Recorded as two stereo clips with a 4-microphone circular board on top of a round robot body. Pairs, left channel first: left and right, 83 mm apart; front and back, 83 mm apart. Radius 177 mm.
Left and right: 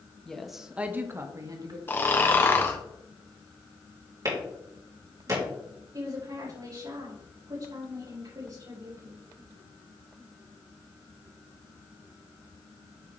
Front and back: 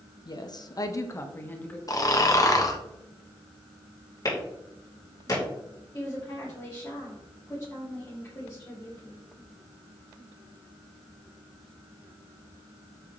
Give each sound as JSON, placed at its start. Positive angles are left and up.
{"t": 0.2, "sound": "a woman speaking", "azimuth_deg": 10, "distance_m": 1.3}
{"t": 1.9, "sound": "snoring", "azimuth_deg": 35, "distance_m": 1.4}
{"t": 4.2, "sound": "a clap", "azimuth_deg": -45, "distance_m": 3.5}
{"t": 5.9, "sound": "a woman speaking", "azimuth_deg": -65, "distance_m": 4.5}